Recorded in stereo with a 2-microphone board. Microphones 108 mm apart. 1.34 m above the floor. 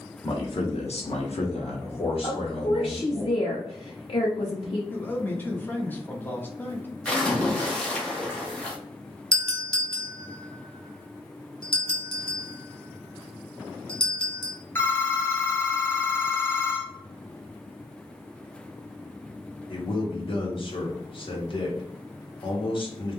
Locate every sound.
0.2 s a man speaking: 35° left (ahead or behind), 0.5 m; by 3.2 s 50° left (ahead or behind), 1.8 m
2.2 s a woman speaking: 60° left (ahead or behind), 0.5 m
4.9 s a man speaking: 20° left (ahead or behind), 0.8 m
7.0 s a splash: 10° left (ahead or behind), 0.8 m
9.3 s a doorbell: 45° left (ahead or behind), 1.1 m
14.8 s a phone ringing: 20° left (ahead or behind), 0.7 m
19.7 s a man speaking: 55° left (ahead or behind), 1.0 m